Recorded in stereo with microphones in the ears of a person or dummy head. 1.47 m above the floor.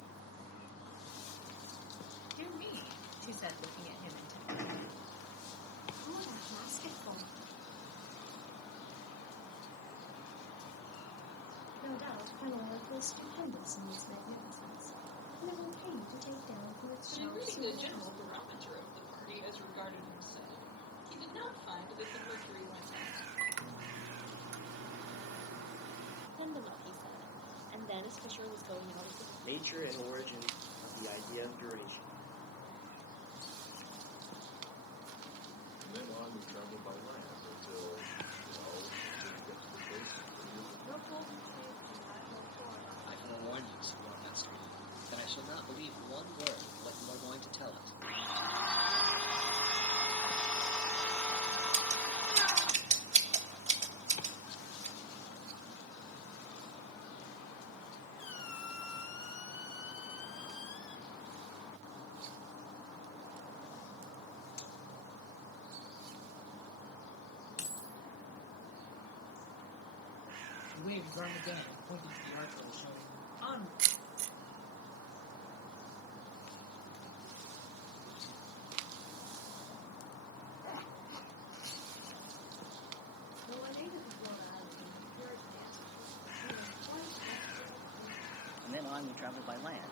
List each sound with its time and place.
2.4 s a woman speaking: 55° left (ahead or behind), 1.7 m
4.5 s a gunshot: 15° left (ahead or behind), 5 m
6.0 s a woman speaking: 75° left (ahead or behind), 2 m
11.8 s a woman speaking: 70° left (ahead or behind), 3 m
17.1 s a woman speaking: 30° left (ahead or behind), 6.5 m
23.4 s a microwave: 55° right (ahead or behind), 0.7 m
26.4 s a woman speaking: 30° right (ahead or behind), 1.1 m
29.4 s a man speaking: 15° left (ahead or behind), 1.8 m
35.8 s a man speaking: 25° left (ahead or behind), 5.5 m
40.8 s a woman speaking: 10° left (ahead or behind), 3 m
43.1 s a man speaking: 30° left (ahead or behind), 2 m
48.0 s a blender: 10° left (ahead or behind), 1.2 m
51.7 s scissors: 30° right (ahead or behind), 0.9 m
58.2 s a squeak: 70° left (ahead or behind), 1.7 m
64.6 s a splash: 55° left (ahead or behind), 2.5 m
67.6 s a dropped coin: 40° left (ahead or behind), 2 m
70.8 s a man speaking: 80° left, 1.5 m
73.8 s keys jangling: 65° right (ahead or behind), 0.8 m
80.6 s a zipper: 25° left (ahead or behind), 2.5 m
83.5 s a woman speaking: 55° left (ahead or behind), 2 m
88.6 s a man speaking: 5° right (ahead or behind), 0.7 m